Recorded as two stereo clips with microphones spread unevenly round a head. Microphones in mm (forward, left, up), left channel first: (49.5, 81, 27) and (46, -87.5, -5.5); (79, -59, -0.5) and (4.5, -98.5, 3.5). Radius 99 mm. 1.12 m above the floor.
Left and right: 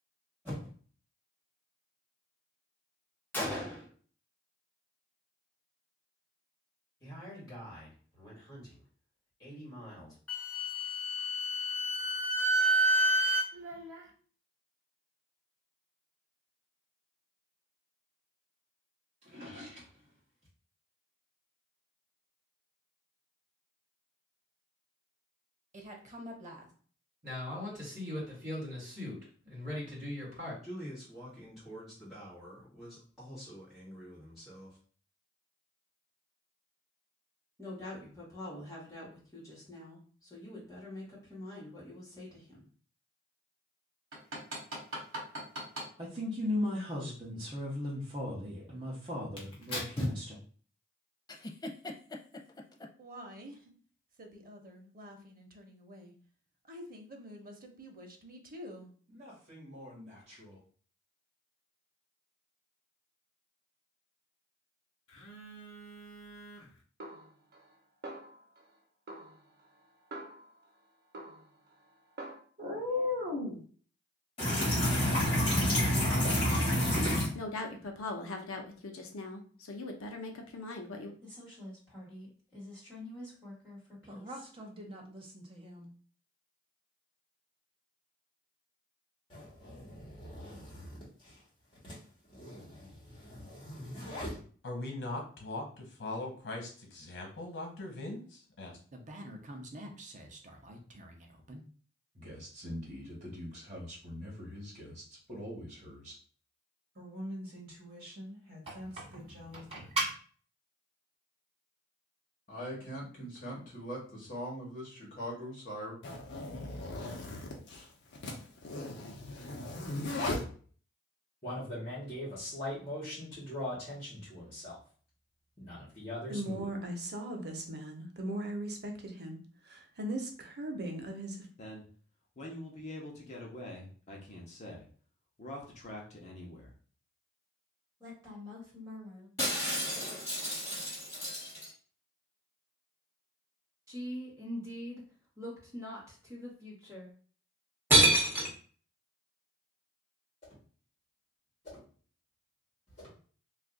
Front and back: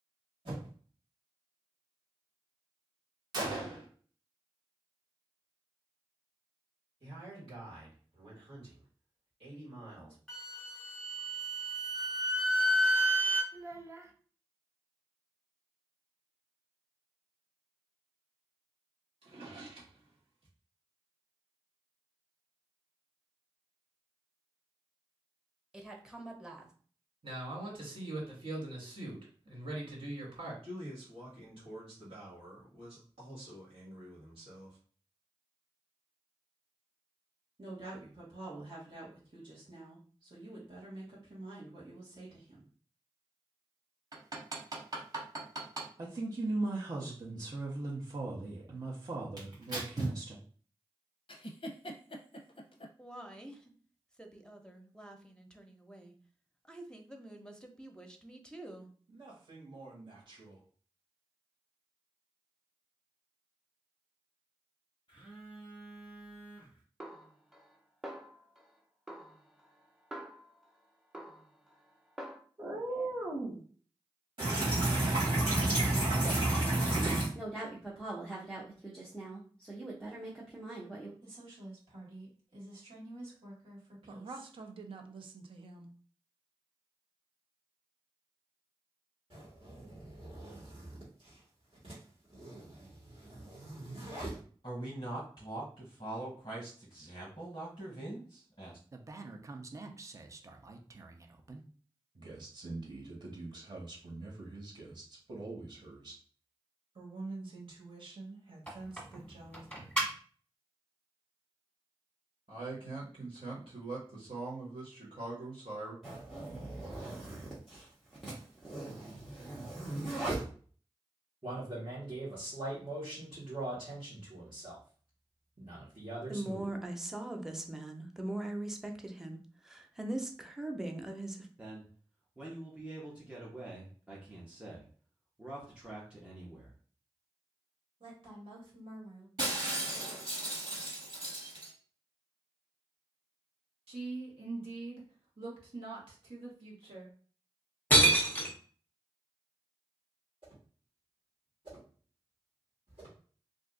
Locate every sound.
0.5 s a whoosh: 170° right, 1.8 m
3.3 s a gunshot: 175° left, 0.6 m
7.0 s a man speaking: 165° left, 1.7 m
10.3 s a flute: 115° left, 0.7 m
13.5 s a child speaking: 90° right, 0.8 m
19.2 s a drawer: 155° right, 1.2 m
25.7 s a woman speaking: 70° right, 1.0 m
27.2 s a man speaking: 140° right, 1.9 m
30.6 s a man speaking: 175° right, 1.5 m
37.6 s a woman speaking: 165° left, 1.3 m
44.1 s hammering: 120° right, 1.3 m
46.0 s a woman speaking: 135° right, 0.7 m
49.4 s tearing paper: 150° left, 0.5 m
51.3 s a giggle: 20° left, 0.5 m
53.0 s a woman speaking: 55° right, 0.7 m
59.1 s a man speaking: 135° right, 1.4 m
65.1 s a phone buzzing: 95° left, 0.7 m
67.0 s a snare drum: 65° right, 0.7 m
72.6 s a cat meowing: 110° right, 1.0 m
74.4 s dripping: 155° left, 1.4 m
77.3 s a woman speaking: 115° left, 0.6 m
81.2 s a woman speaking: 165° right, 1.7 m
84.1 s a woman speaking: 145° right, 0.6 m
89.3 s a zipper: 155° left, 1.2 m
94.6 s a man speaking: 80° left, 1.1 m
98.9 s a man speaking: 105° right, 0.6 m
102.2 s a man speaking: 130° right, 1.4 m
107.0 s a woman speaking: 135° right, 1.3 m
108.7 s a squeak: 45° right, 1.2 m
112.5 s a man speaking: 145° left, 1.2 m
116.0 s a zipper: 115° left, 0.7 m
121.4 s a man speaking: 150° left, 1.2 m
126.3 s a woman speaking: 65° right, 0.7 m
131.6 s a man speaking: 130° left, 0.8 m
138.0 s a woman speaking: 160° right, 1.7 m
139.4 s breaking glass: 160° left, 2 m
143.9 s a woman speaking: 165° right, 1.1 m
147.9 s breaking glass: 5° right, 0.6 m
150.4 s a whoosh: 150° left, 1.1 m